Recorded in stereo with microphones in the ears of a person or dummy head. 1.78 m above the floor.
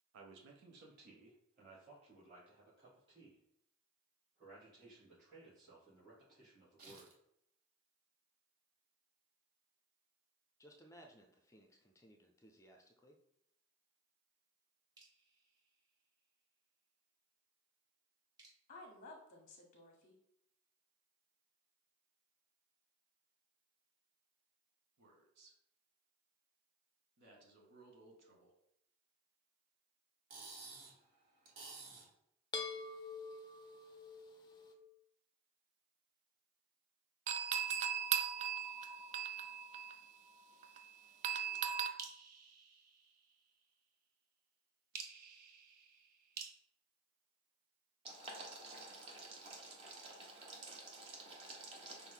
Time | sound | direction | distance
0.1 | a man speaking | 85° right | 0.6 m
6.8 | tearing paper | 55° right (ahead or behind) | 1.3 m
10.6 | a man speaking | 20° left (ahead or behind) | 0.5 m
15.0 | dripping | 25° right (ahead or behind) | 1.9 m
18.7 | a woman speaking | 50° left (ahead or behind) | 1.1 m
25.0 | a man speaking | 70° right (ahead or behind) | 1.6 m
30.3 | cutlery clinking | 45° right (ahead or behind) | 1.1 m
32.5 | a chime | 20° left (ahead or behind) | 0.5 m
37.3 | a doorbell | 45° right (ahead or behind) | 0.5 m
42.0 | dripping | 55° right (ahead or behind) | 0.9 m
48.0 | boiling | 35° right (ahead or behind) | 1.1 m